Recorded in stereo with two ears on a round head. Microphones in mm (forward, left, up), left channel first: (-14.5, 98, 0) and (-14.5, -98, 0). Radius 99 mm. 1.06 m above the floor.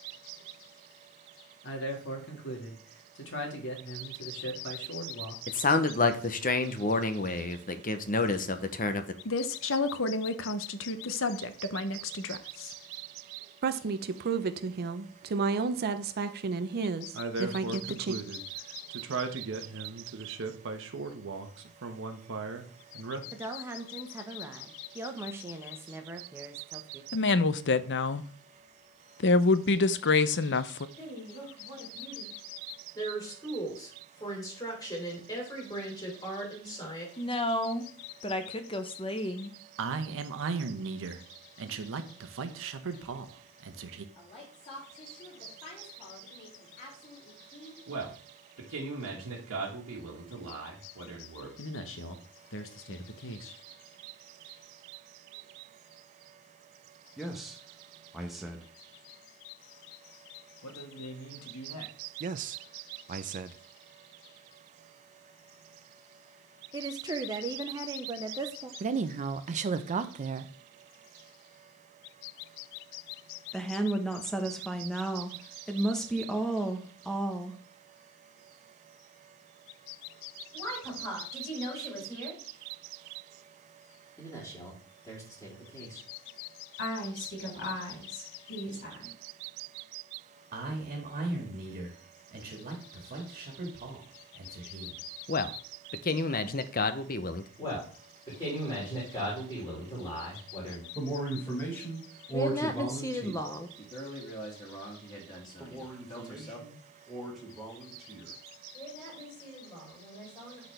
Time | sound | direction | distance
1.6 | a man speaking | 60° left (ahead or behind) | 2 m
5.5 | a man speaking | 40° left (ahead or behind) | 0.7 m
9.2 | a woman speaking | 65° left (ahead or behind) | 0.7 m
13.6 | a woman speaking | 45° right (ahead or behind) | 0.7 m
17.1 | a man speaking | 60° right (ahead or behind) | 1.3 m
23.3 | a woman speaking | 10° right (ahead or behind) | 1.2 m
27.1 | a woman speaking | 55° left (ahead or behind) | 0.5 m
31.0 | a woman speaking | 40° left (ahead or behind) | 6 m
33.0 | a woman speaking | 15° left (ahead or behind) | 2.5 m
37.2 | a woman speaking | 25° left (ahead or behind) | 0.9 m
39.8 | a man speaking | 65° right (ahead or behind) | 1.0 m
44.1 | a woman speaking | 35° left (ahead or behind) | 6 m
47.9 | a man speaking | 65° right (ahead or behind) | 1.8 m
51.6 | a man speaking | 65° left (ahead or behind) | 1.0 m
57.2 | a man speaking | centre (ahead or behind) | 0.8 m
60.6 | a man speaking | 80° left | 1.5 m
62.2 | a man speaking | 35° right (ahead or behind) | 0.5 m
66.7 | a woman speaking | 20° right (ahead or behind) | 0.6 m
68.8 | a woman speaking | 35° right (ahead or behind) | 0.6 m
73.5 | a woman speaking | centre (ahead or behind) | 1.1 m
80.5 | a woman speaking | 15° left (ahead or behind) | 5 m
84.2 | a man speaking | 15° left (ahead or behind) | 3.5 m
86.8 | a woman speaking | 55° left (ahead or behind) | 4.5 m
90.5 | a man speaking | 40° right (ahead or behind) | 1.6 m
95.3 | a man speaking | 40° left (ahead or behind) | 0.6 m
97.6 | a man speaking | 25° left (ahead or behind) | 3.5 m
101.0 | a man speaking | 10° left (ahead or behind) | 5.5 m
102.3 | a woman speaking | 15° left (ahead or behind) | 0.7 m
103.8 | a man speaking | 20° left (ahead or behind) | 2 m
105.6 | a man speaking | centre (ahead or behind) | 3.5 m
108.7 | a woman speaking | 20° left (ahead or behind) | 6 m